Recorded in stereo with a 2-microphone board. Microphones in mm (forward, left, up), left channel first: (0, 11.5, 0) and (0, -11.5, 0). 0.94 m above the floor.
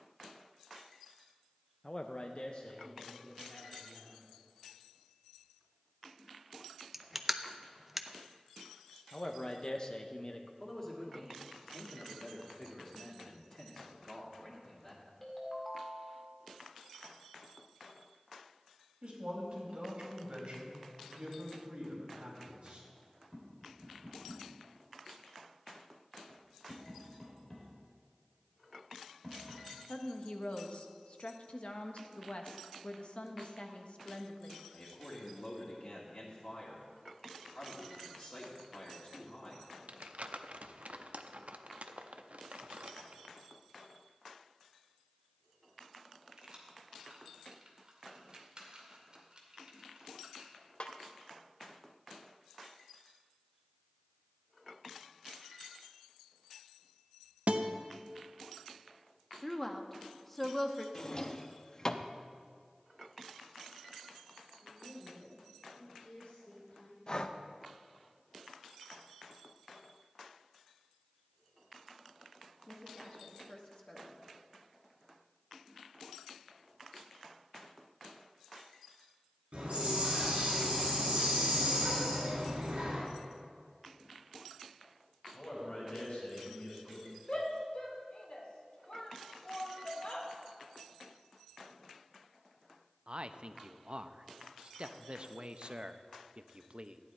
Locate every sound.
1.8 s a man speaking: 20° left (ahead or behind), 0.5 m; by 4.2 s 40° left (ahead or behind), 3.5 m
6.9 s crushing: 10° right (ahead or behind), 0.6 m
9.1 s a man speaking: 35° left (ahead or behind), 0.9 m
10.6 s a man speaking: 30° left (ahead or behind), 2.0 m
15.2 s a ringtone: 15° left (ahead or behind), 1.7 m
19.0 s a man speaking: 50° right (ahead or behind), 4.5 m
23.3 s tapping: 15° left (ahead or behind), 3 m
29.9 s a woman speaking: 55° left (ahead or behind), 1.2 m
34.7 s a man speaking: 55° left (ahead or behind), 1.9 m
39.9 s crumpling: 80° right, 0.6 m
46.4 s keys jangling: 40° right (ahead or behind), 2.5 m
50.8 s a snare drum: 55° left (ahead or behind), 0.7 m
57.5 s a guitar: 75° right (ahead or behind), 0.7 m
59.4 s a woman speaking: 10° left (ahead or behind), 1.0 m
61.0 s a drawer: 30° left (ahead or behind), 0.6 m
64.6 s a woman speaking: 80° left, 3.5 m
67.1 s breathing: 35° left (ahead or behind), 0.6 m
72.7 s a woman speaking: 45° left (ahead or behind), 1.8 m
79.5 s a hiss: 60° right (ahead or behind), 5.5 m
85.3 s a man speaking: 65° left (ahead or behind), 5 m
87.3 s a shout: 45° left (ahead or behind), 2.5 m
93.1 s a man speaking: 50° right (ahead or behind), 0.6 m